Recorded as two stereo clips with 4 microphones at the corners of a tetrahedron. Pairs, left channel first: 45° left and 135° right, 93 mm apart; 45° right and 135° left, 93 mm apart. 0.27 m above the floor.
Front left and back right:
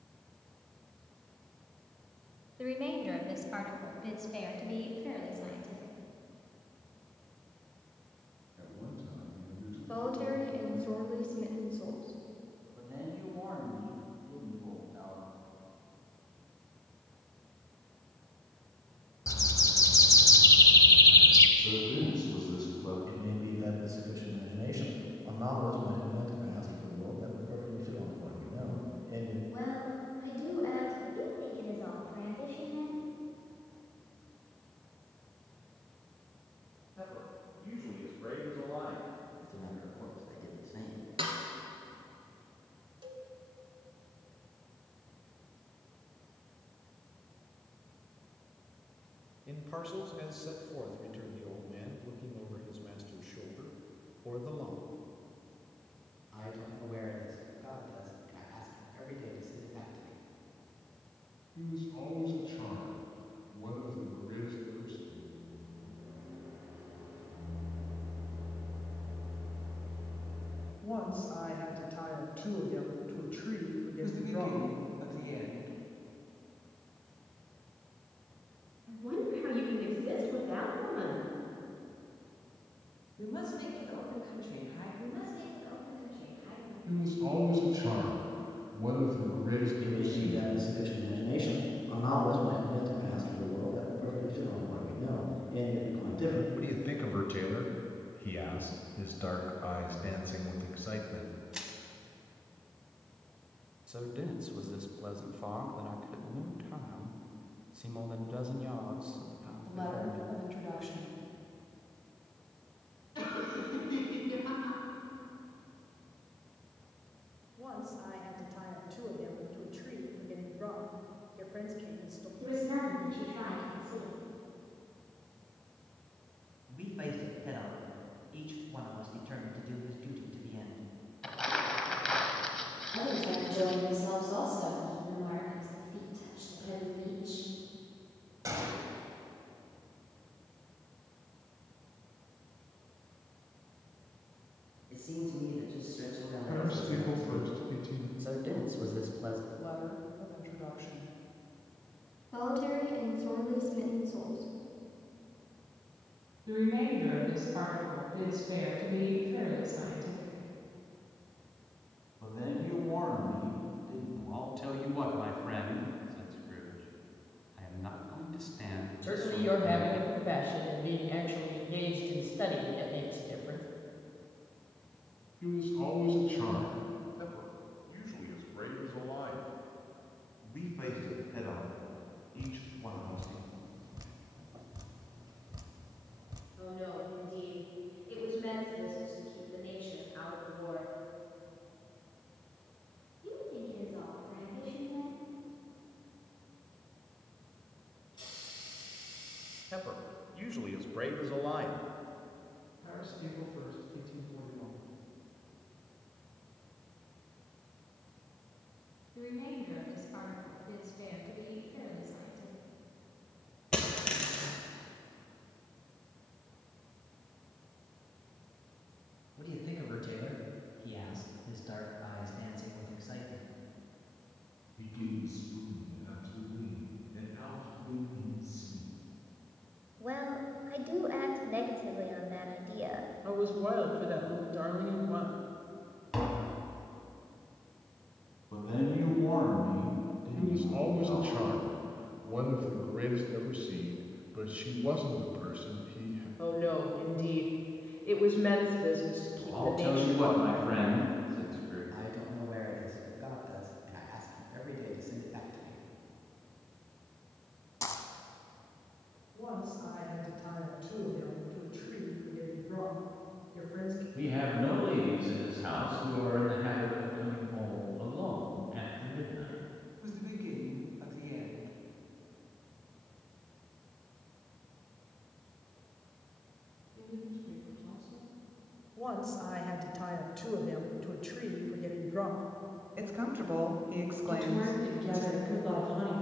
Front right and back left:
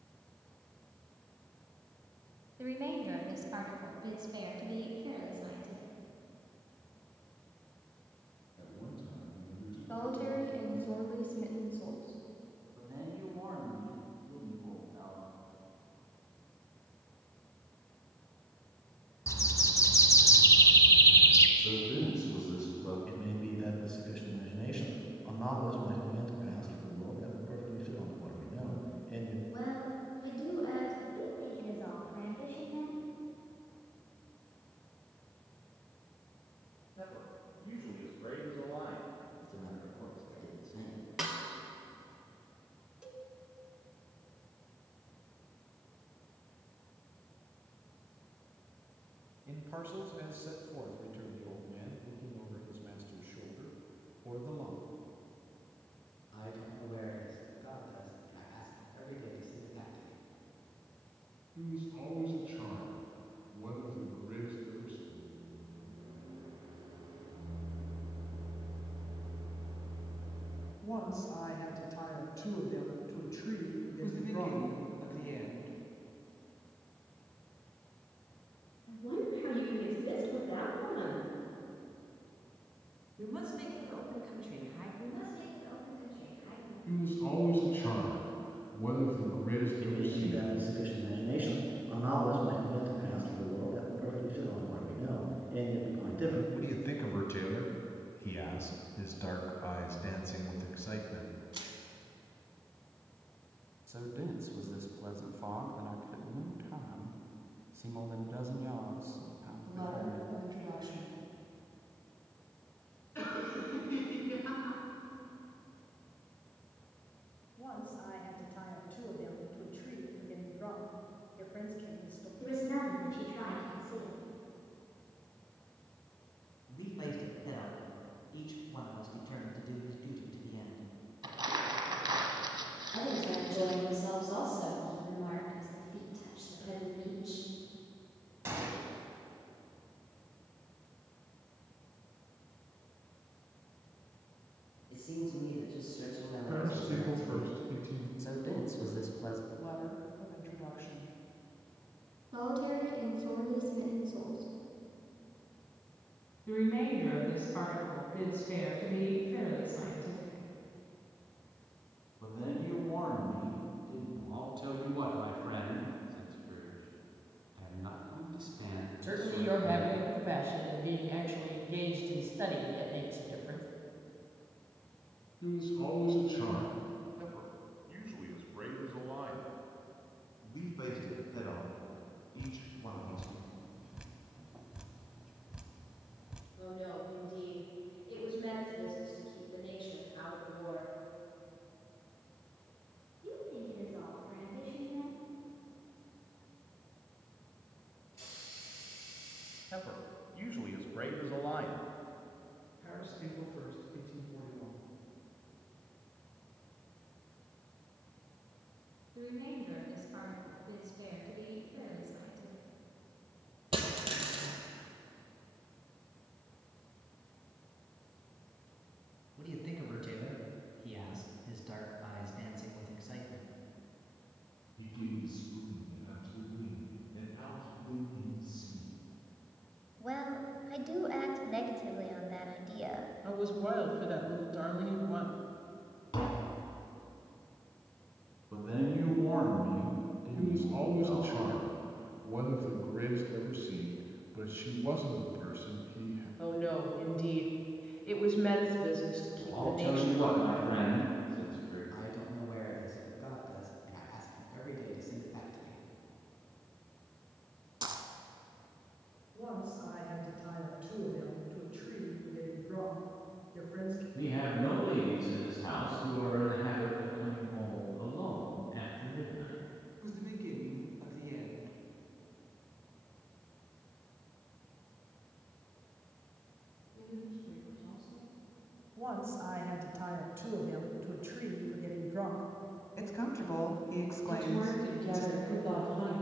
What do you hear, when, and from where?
2.6 s a woman speaking: 165° left, 1.0 m; by 5.9 s 125° left, 2 m
8.6 s a man speaking: 75° right, 3.5 m
9.9 s a woman speaking: 10° right, 1.1 m
12.8 s a man speaking: 170° left, 1.9 m
19.3 s a bird: straight ahead, 0.6 m
21.6 s a man speaking: 10° left, 3.5 m
23.1 s a man speaking: 120° right, 1.7 m
29.5 s a woman speaking: 10° right, 3 m
31.1 s a woman speaking: 5° left, 1.2 m
37.0 s a man speaking: 35° right, 2.5 m
39.4 s a man speaking: 5° right, 2 m
41.2 s a snare drum: 140° right, 1.3 m
43.0 s a cowbell: 145° right, 0.9 m
49.5 s a man speaking: 145° left, 1.0 m
56.3 s a man speaking: 45° right, 3 m
61.5 s a man speaking: 65° left, 2.5 m
65.1 s a microwave: 160° left, 1.5 m
70.8 s a woman speaking: 20° right, 1.8 m
74.0 s a woman speaking: 15° left, 1.8 m
78.9 s a woman speaking: 60° right, 3.5 m
83.2 s a woman speaking: 60° left, 2.5 m
85.0 s a woman speaking: 65° right, 3.5 m
86.9 s a man speaking: 105° right, 1.4 m
89.8 s a man speaking: 65° left, 3 m
96.5 s a man speaking: 5° right, 1.3 m
101.5 s crushing: 145° left, 0.9 m
103.9 s a man speaking: 155° left, 1.0 m
109.7 s a woman speaking: 140° left, 2 m
113.2 s laughter: 15° left, 3 m
117.6 s a woman speaking: 55° right, 1.5 m
122.4 s a woman speaking: 95° right, 3 m
126.7 s a man speaking: 65° right, 2 m
131.2 s crumpling: 130° left, 0.8 m
132.9 s a woman speaking: straight ahead, 3.5 m
138.4 s a gunshot: 175° right, 1.1 m
144.9 s a man speaking: 30° right, 4 m
146.5 s a man speaking: 75° left, 2.5 m
148.2 s a man speaking: 80° right, 1.4 m
149.5 s a woman speaking: 5° left, 1.2 m
152.3 s a woman speaking: 110° left, 2 m
156.5 s a woman speaking: 110° right, 2 m
162.2 s a man speaking: 5° right, 2.5 m
164.2 s a man speaking: 130° left, 1.9 m
169.0 s a woman speaking: 95° left, 1.6 m
175.4 s a man speaking: 25° right, 2.0 m
177.2 s a man speaking: 65° left, 1.5 m
180.4 s a man speaking: 20° right, 2 m
182.4 s dripping: 150° right, 0.6 m
186.6 s a woman speaking: 25° right, 3 m
193.2 s a woman speaking: 60° left, 3 m
198.1 s a hiss: 10° left, 4 m
199.7 s a man speaking: 40° right, 1.0 m
202.8 s a man speaking: 20° left, 3 m
209.2 s a woman speaking: 95° left, 2.5 m
213.7 s a dropped coin: 125° left, 1.1 m
219.4 s a man speaking: 50° left, 2.5 m
224.8 s a man speaking: 10° right, 4 m
230.0 s a woman speaking: 145° right, 0.9 m
233.2 s a woman speaking: 155° right, 1.2 m
236.1 s tapping: 45° right, 1.7 m
238.5 s a man speaking: 60° left, 2.5 m
240.4 s a man speaking: 165° left, 1.1 m
246.4 s a woman speaking: 15° left, 0.9 m
249.4 s a man speaking: 45° right, 4 m
251.9 s a man speaking: 80° right, 2 m
257.8 s a dropped coin: 100° left, 0.6 m
259.3 s a woman speaking: 60° left, 3 m
264.1 s a man speaking: 65° right, 1.7 m
270.0 s a woman speaking: straight behind, 1.7 m
276.9 s a woman speaking: 15° right, 3.5 m
279.0 s a woman speaking: 125° left, 1.2 m
283.0 s a woman speaking: 80° right, 1.2 m
284.3 s a woman speaking: 45° right, 4 m